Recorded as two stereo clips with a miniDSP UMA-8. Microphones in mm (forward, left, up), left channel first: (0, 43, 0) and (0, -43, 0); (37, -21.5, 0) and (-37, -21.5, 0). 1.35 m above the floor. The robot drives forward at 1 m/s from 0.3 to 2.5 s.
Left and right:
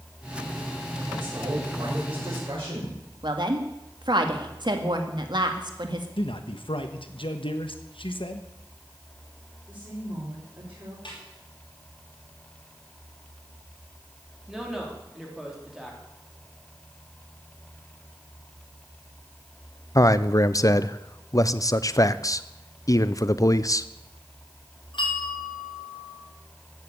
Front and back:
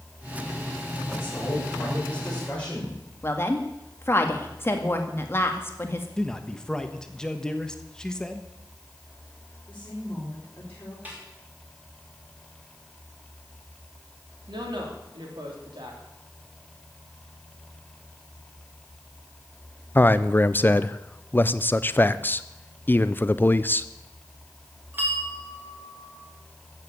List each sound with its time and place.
1.1 s a man speaking: 60° right, 7 m; by 3.0 s 75° right, 6.5 m
3.2 s a woman speaking: 60° right, 1.9 m
6.2 s a man speaking: 80° left, 1.2 m
9.7 s a woman speaking: 65° right, 4 m
11.1 s a snare drum: 110° left, 4.5 m
14.5 s a woman speaking: 175° right, 3.5 m
19.9 s a man speaking: 55° left, 0.6 m
24.9 s a bell: 120° left, 3.5 m